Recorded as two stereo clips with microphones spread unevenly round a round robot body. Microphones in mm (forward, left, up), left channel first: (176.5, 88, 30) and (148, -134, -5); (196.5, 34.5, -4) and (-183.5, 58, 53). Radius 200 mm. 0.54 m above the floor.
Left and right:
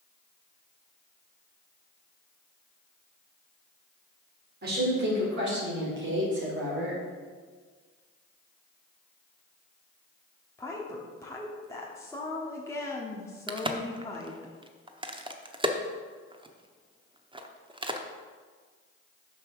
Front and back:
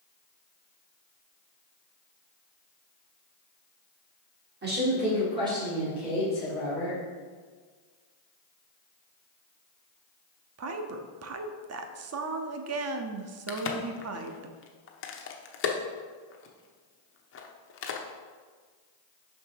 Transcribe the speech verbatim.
I shouldn't think of questioning it, Kate, said Robert. Piper, pipe that song again, so pipe.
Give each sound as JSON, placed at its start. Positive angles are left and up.
{"t": 4.6, "sound": "a woman speaking", "azimuth_deg": -120, "distance_m": 1.8}
{"t": 10.6, "sound": "a woman speaking", "azimuth_deg": 165, "distance_m": 0.7}
{"t": 13.5, "sound": "a crack", "azimuth_deg": -40, "distance_m": 0.8}